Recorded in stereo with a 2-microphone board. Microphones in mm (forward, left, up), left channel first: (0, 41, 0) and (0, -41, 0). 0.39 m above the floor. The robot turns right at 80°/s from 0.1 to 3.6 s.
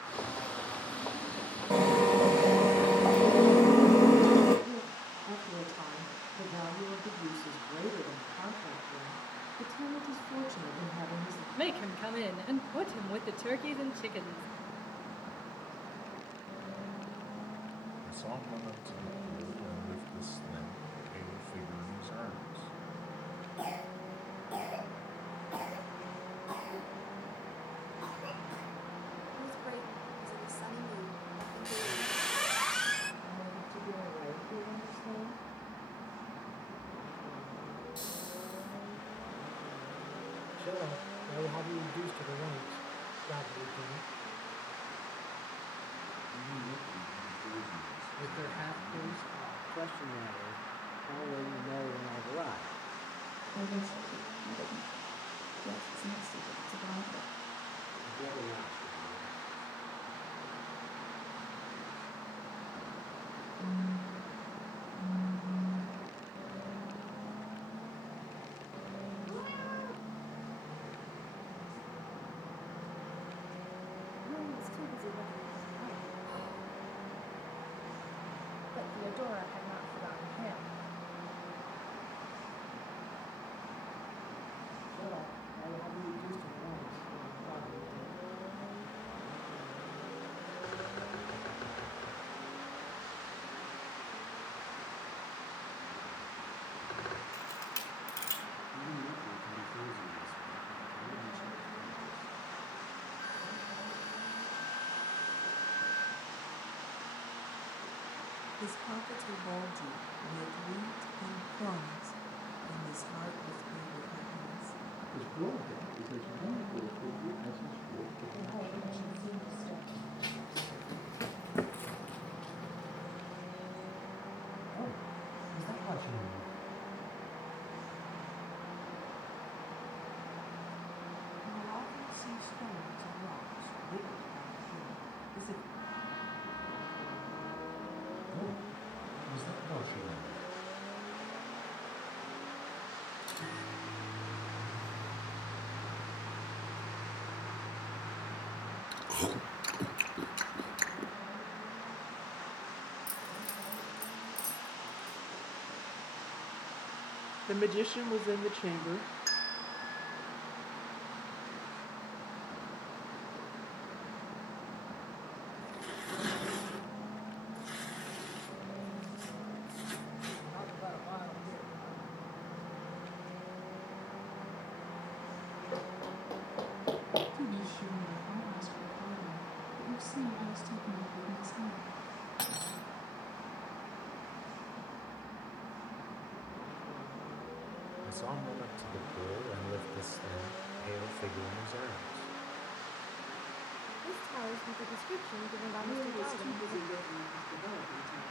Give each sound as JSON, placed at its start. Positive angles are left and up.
{"t": 1.7, "sound": "a drill", "azimuth_deg": -110, "distance_m": 7.0}
{"t": 4.7, "sound": "a woman speaking", "side_deg": -45, "distance_m": 4.0}
{"t": 11.6, "sound": "a woman speaking", "side_deg": -15, "distance_m": 1.3}
{"t": 18.0, "sound": "a man speaking", "side_deg": -25, "distance_m": 1.8}
{"t": 23.6, "sound": "a cough", "side_deg": -20, "distance_m": 5.5}
{"t": 29.4, "sound": "a woman speaking", "side_deg": -65, "distance_m": 2.0}
{"t": 31.4, "sound": "a squeak", "side_deg": 10, "distance_m": 0.7}
{"t": 33.2, "sound": "a woman speaking", "side_deg": 35, "distance_m": 7.5}
{"t": 38.0, "sound": "frying", "side_deg": 75, "distance_m": 5.5}
{"t": 40.6, "sound": "a man speaking", "side_deg": -20, "distance_m": 1.2}
{"t": 46.3, "sound": "a man speaking", "side_deg": 5, "distance_m": 5.0}
{"t": 48.2, "sound": "a man speaking", "side_deg": -25, "distance_m": 5.5}
{"t": 49.6, "sound": "a man speaking", "side_deg": 30, "distance_m": 0.9}
{"t": 53.5, "sound": "a woman speaking", "side_deg": 35, "distance_m": 5.5}
{"t": 58.0, "sound": "a man speaking", "side_deg": 60, "distance_m": 10.0}
{"t": 63.6, "sound": "a phone buzzing", "side_deg": 25, "distance_m": 2.5}
{"t": 69.3, "sound": "a cat meowing", "side_deg": 60, "distance_m": 8.0}
{"t": 74.2, "sound": "a woman speaking", "side_deg": -45, "distance_m": 3.5}
{"t": 76.2, "sound": "whispering", "side_deg": -60, "distance_m": 2.5}
{"t": 78.7, "sound": "a woman speaking", "side_deg": -35, "distance_m": 1.8}
{"t": 84.9, "sound": "a man speaking", "side_deg": 50, "distance_m": 2.5}
{"t": 90.6, "sound": "a bird", "side_deg": 75, "distance_m": 1.9}
{"t": 97.3, "sound": "a camera shutter", "side_deg": 45, "distance_m": 3.5}
{"t": 98.7, "sound": "a man speaking", "side_deg": 60, "distance_m": 5.0}
{"t": 103.2, "sound": "a flute", "side_deg": 35, "distance_m": 1.9}
{"t": 108.6, "sound": "a woman speaking", "side_deg": 35, "distance_m": 1.9}
{"t": 115.1, "sound": "a man speaking", "side_deg": -20, "distance_m": 3.5}
{"t": 118.3, "sound": "a woman speaking", "side_deg": 70, "distance_m": 9.5}
{"t": 119.9, "sound": "running footsteps", "side_deg": 75, "distance_m": 2.5}
{"t": 124.7, "sound": "a man speaking", "side_deg": 60, "distance_m": 3.0}
{"t": 131.4, "sound": "a woman speaking", "side_deg": 20, "distance_m": 3.0}
{"t": 135.7, "sound": "a trumpet", "side_deg": 65, "distance_m": 0.7}
{"t": 138.3, "sound": "a man speaking", "side_deg": 75, "distance_m": 5.5}
{"t": 143.2, "sound": "a microwave", "side_deg": 70, "distance_m": 2.5}
{"t": 148.9, "sound": "chewing", "side_deg": -80, "distance_m": 1.4}
{"t": 153.1, "sound": "keys jangling", "side_deg": 60, "distance_m": 5.5}
{"t": 157.5, "sound": "a woman speaking", "side_deg": -15, "distance_m": 0.8}
{"t": 159.3, "sound": "a bell", "side_deg": 40, "distance_m": 1.6}
{"t": 165.6, "sound": "tearing paper", "side_deg": 0, "distance_m": 5.0}
{"t": 170.5, "sound": "a man speaking", "side_deg": 30, "distance_m": 2.0}
{"t": 175.7, "sound": "running footsteps", "side_deg": 45, "distance_m": 5.0}
{"t": 177.3, "sound": "a woman speaking", "side_deg": -60, "distance_m": 4.0}
{"t": 182.4, "sound": "cutlery clinking", "side_deg": 70, "distance_m": 1.3}
{"t": 188.0, "sound": "a man speaking", "side_deg": -30, "distance_m": 1.3}
{"t": 194.0, "sound": "a woman speaking", "side_deg": 5, "distance_m": 1.0}
{"t": 195.8, "sound": "a woman speaking", "side_deg": 60, "distance_m": 4.0}